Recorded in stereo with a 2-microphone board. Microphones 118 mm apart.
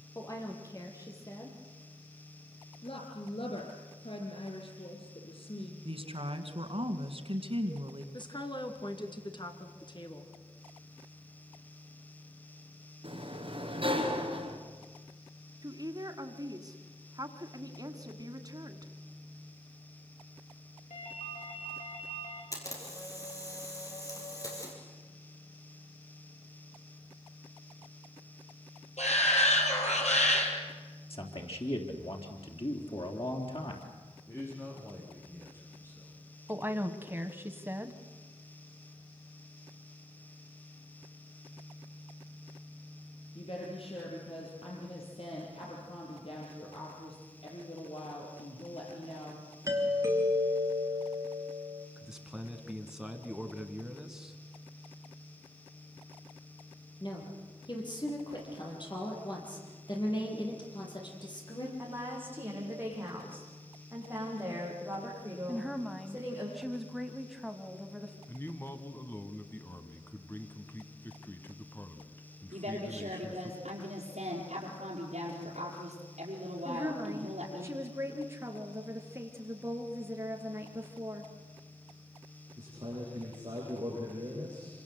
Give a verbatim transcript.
Oh, I don't care, she said. Loch, you lubber, cried an Irish voice that was Sneed. These tribes were almost continually. Miss Carlyle pointed to the top of the table. To either of these, how could any answer be returned? Something she had been wanting to do for a long time. It is not likely he answered himself. Oh, I don't care, she said. You better be sure, because I'm going to send Abercrombie down to your office every little while, and he'll let me know. Could this planet be inside the orbit of Uranus? No. He would sooner quit Kellenschall at once than remain in it upon such discouragement. At last he entered the big house, and found there Robert Creedle. In her mind, sitting over she was greatly troubled over the... A new model alone of the army could bring complete victory to the Parliament. You better be sure, because I'm going to send Abercrombie down to your office every little while. In her mind, she was greatly troubled over the fate of the bold visitor of the night before. This planet be inside the orbit of Uranus?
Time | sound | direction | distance
0.1 | a woman speaking | 30° left (ahead or behind) | 4.5 m
2.8 | a woman speaking | 55° left (ahead or behind) | 6 m
5.8 | a woman speaking | 55° right (ahead or behind) | 1.9 m
8.1 | a woman speaking | 40° left (ahead or behind) | 2.5 m
13.0 | a sliding door | 50° right (ahead or behind) | 3 m
15.6 | a woman speaking | 35° right (ahead or behind) | 1.7 m
20.9 | a ringtone | 80° left | 10 m
22.5 | a camera shutter | 30° left (ahead or behind) | 5 m
29.0 | a shout | 70° left (ahead or behind) | 6 m
31.1 | a man speaking | 55° left (ahead or behind) | 3.5 m
34.3 | a man speaking | 20° left (ahead or behind) | 7.5 m
36.5 | a woman speaking | 15° right (ahead or behind) | 1.2 m
43.4 | a woman speaking | 55° left (ahead or behind) | 5 m
49.7 | a doorbell | 25° right (ahead or behind) | 3.5 m
52.0 | a man speaking | 5° right (ahead or behind) | 2 m
57.0 | a woman speaking | 40° left (ahead or behind) | 6 m
61.8 | a woman speaking | 15° right (ahead or behind) | 8 m
65.5 | a woman speaking | centre (ahead or behind) | 1.3 m
68.3 | a man speaking | 20° left (ahead or behind) | 1.5 m
72.5 | a woman speaking | 70° right (ahead or behind) | 5 m
76.7 | a woman speaking | 20° right (ahead or behind) | 3.5 m
82.6 | a man speaking | 25° right (ahead or behind) | 8.5 m